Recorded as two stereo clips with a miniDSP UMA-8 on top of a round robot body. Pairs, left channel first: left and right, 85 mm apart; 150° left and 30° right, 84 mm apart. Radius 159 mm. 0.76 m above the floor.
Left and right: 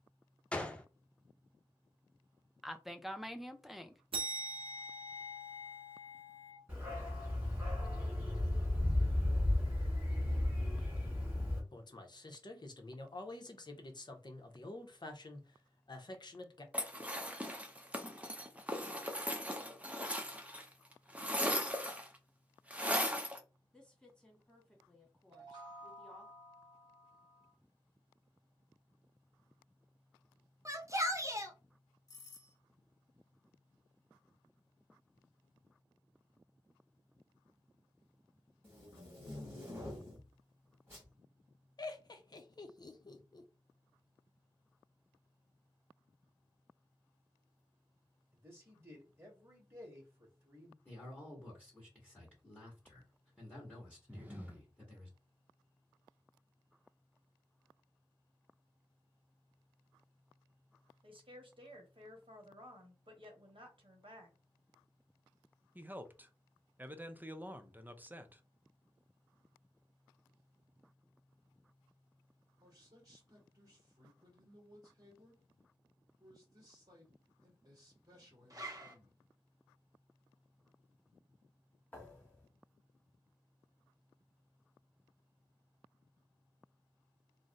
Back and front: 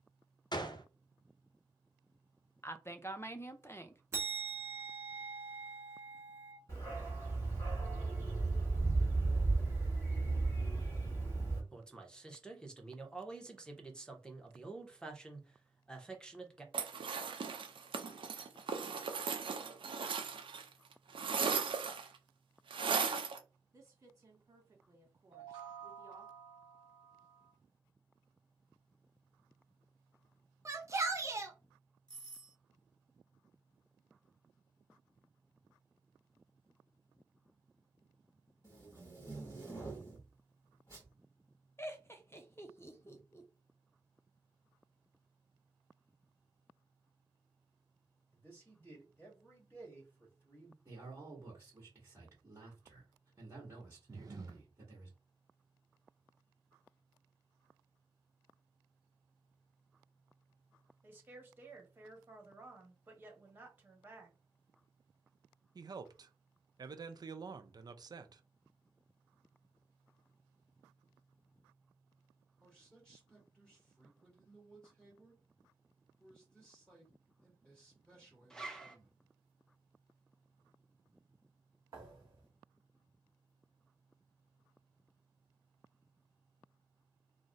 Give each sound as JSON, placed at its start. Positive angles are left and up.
{"t": 0.5, "sound": "a gunshot", "azimuth_deg": 165, "distance_m": 0.6}
{"t": 2.6, "sound": "a woman speaking", "azimuth_deg": -175, "distance_m": 0.6}
{"t": 4.1, "sound": "a bell", "azimuth_deg": -90, "distance_m": 0.5}
{"t": 6.7, "sound": "a dog barking", "azimuth_deg": -155, "distance_m": 2.0}
{"t": 11.7, "sound": "a man speaking", "azimuth_deg": 70, "distance_m": 0.8}
{"t": 16.7, "sound": "dishes clattering", "azimuth_deg": -15, "distance_m": 0.6}
{"t": 23.7, "sound": "a woman speaking", "azimuth_deg": 15, "distance_m": 1.8}
{"t": 25.3, "sound": "a chime", "azimuth_deg": -60, "distance_m": 0.5}
{"t": 30.6, "sound": "a shout", "azimuth_deg": -60, "distance_m": 1.0}
{"t": 32.1, "sound": "a doorbell", "azimuth_deg": 75, "distance_m": 1.8}
{"t": 38.6, "sound": "tape being pulled", "azimuth_deg": -155, "distance_m": 1.7}
{"t": 41.8, "sound": "laughter", "azimuth_deg": 100, "distance_m": 0.6}
{"t": 48.3, "sound": "a man speaking", "azimuth_deg": -150, "distance_m": 2.0}
{"t": 50.9, "sound": "a man speaking", "azimuth_deg": 20, "distance_m": 1.5}
{"t": 54.1, "sound": "breathing", "azimuth_deg": -25, "distance_m": 0.9}
{"t": 61.0, "sound": "a woman speaking", "azimuth_deg": -95, "distance_m": 1.2}
{"t": 65.8, "sound": "a man speaking", "azimuth_deg": -25, "distance_m": 0.6}
{"t": 72.6, "sound": "a man speaking", "azimuth_deg": -130, "distance_m": 2.0}
{"t": 78.5, "sound": "a zipper", "azimuth_deg": -130, "distance_m": 1.0}
{"t": 81.9, "sound": "a thud", "azimuth_deg": 20, "distance_m": 0.9}